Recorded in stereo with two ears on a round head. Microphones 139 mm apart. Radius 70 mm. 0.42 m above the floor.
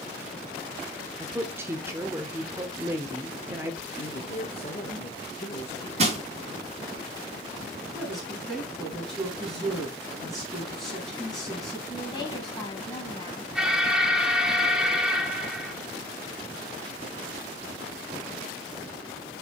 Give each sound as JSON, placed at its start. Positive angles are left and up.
{"t": 1.2, "sound": "a woman speaking", "side_deg": -15, "distance_m": 0.9}
{"t": 3.9, "sound": "a man speaking", "side_deg": 40, "distance_m": 0.9}
{"t": 6.0, "sound": "crushing", "side_deg": -45, "distance_m": 2.5}
{"t": 7.9, "sound": "a woman speaking", "side_deg": 5, "distance_m": 4.0}
{"t": 11.9, "sound": "a woman speaking", "side_deg": 30, "distance_m": 3.0}
{"t": 13.6, "sound": "an alarm", "side_deg": -5, "distance_m": 1.4}